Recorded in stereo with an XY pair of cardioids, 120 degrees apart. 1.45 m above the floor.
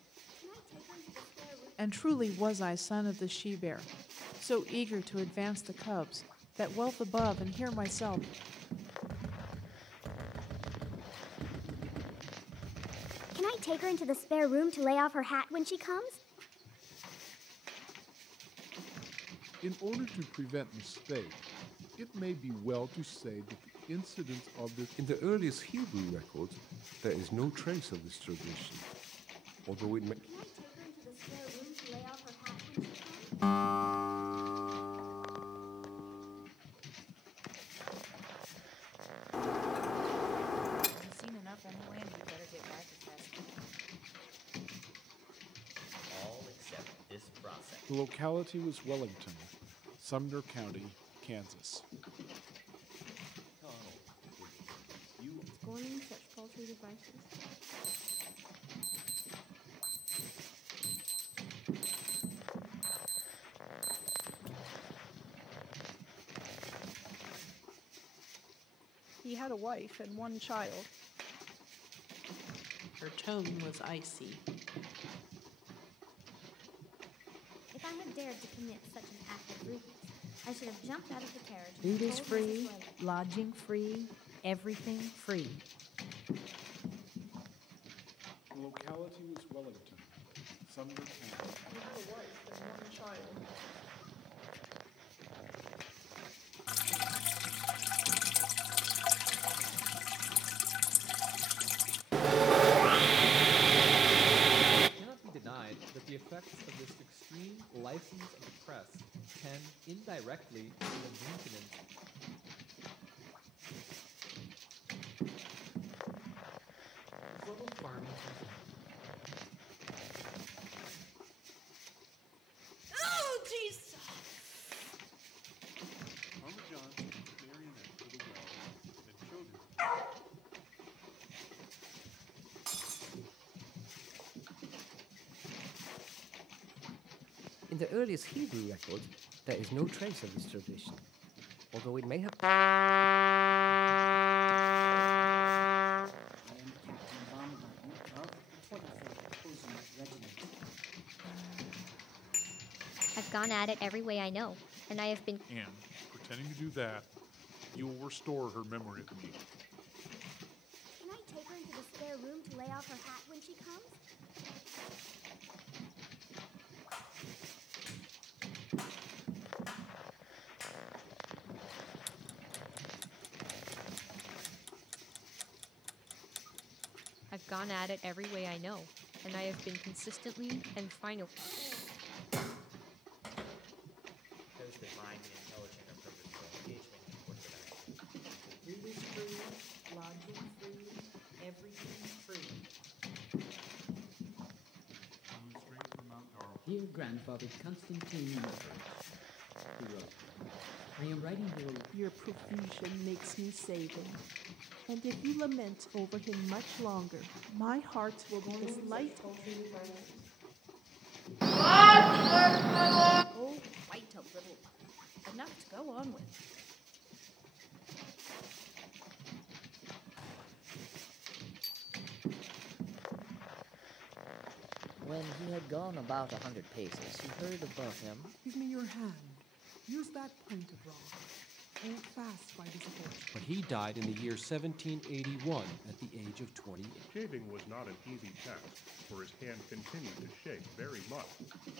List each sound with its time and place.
0.4 s a woman speaking: 5° left, 4 m
1.8 s a woman speaking: 15° left, 0.9 m
7.2 s tapping: 50° right, 8 m
13.3 s a woman speaking: 35° left, 0.7 m
19.6 s a man speaking: 15° right, 0.5 m
25.0 s a man speaking: 55° right, 1.0 m
30.2 s a woman speaking: 45° left, 5 m
33.4 s a guitar: 30° left, 1.2 m
39.3 s breaking glass: 30° left, 3 m
41.0 s a woman speaking: 10° left, 2 m
46.1 s a man speaking: 5° right, 6 m
47.9 s a man speaking: 40° right, 0.6 m
53.6 s a man speaking: 65° left, 3 m
55.5 s a woman speaking: 15° right, 1.5 m
57.8 s an alarm: 25° right, 5.5 m
64.5 s a pop: 60° left, 1.1 m
69.2 s a woman speaking: 25° left, 0.6 m
73.0 s a woman speaking: 65° left, 2 m
74.5 s knocking: 60° right, 1.1 m
77.7 s a woman speaking: 45° left, 3 m
81.8 s a woman speaking: 55° left, 0.9 m
88.5 s a man speaking: 65° left, 3 m
91.7 s a woman speaking: 25° left, 5 m
96.7 s dripping: 60° left, 0.8 m
102.1 s sawing: 35° right, 1.0 m
105.0 s a man speaking: 45° right, 1.3 m
110.8 s a snare drum: 50° left, 3 m
117.3 s a man speaking: 20° left, 4.5 m
122.8 s a shout: 25° right, 2.0 m
126.4 s a man speaking: 30° left, 2.5 m
129.8 s a dog barking: 55° left, 6 m
132.7 s breaking glass: 45° right, 8 m
137.7 s a man speaking: 50° right, 0.7 m
142.4 s a trumpet: 55° left, 1.1 m
146.4 s a man speaking: 30° right, 4 m
151.2 s a bicycle bell: 35° left, 6.5 m
153.2 s a woman speaking: 40° left, 0.7 m
155.5 s a man speaking: 25° left, 0.9 m
161.0 s a woman speaking: 40° right, 1.3 m
166.9 s a clap: 35° left, 9 m
172.1 s ticking: 10° left, 0.8 m
177.3 s a woman speaking: straight ahead, 0.6 m
181.4 s breathing: 15° right, 5 m
183.2 s a door slam: 5° right, 7.5 m
184.6 s a man speaking: 40° left, 7 m
188.7 s a woman speaking: 30° right, 5 m
195.3 s a man speaking: straight ahead, 9 m
196.7 s a man speaking: 65° left, 1.9 m
201.9 s a woman speaking: 70° right, 0.8 m
208.3 s a woman speaking: 65° left, 6.5 m
211.4 s a shout: 10° right, 1.3 m
213.3 s a woman speaking: 10° right, 3 m
220.2 s a gunshot: 45° left, 4.5 m
221.6 s a bicycle bell: 15° left, 9 m
225.0 s a man speaking: 30° right, 0.9 m
228.4 s a woman speaking: 45° right, 1.7 m
233.3 s a man speaking: 5° right, 1.2 m
237.1 s a man speaking: 30° left, 1.1 m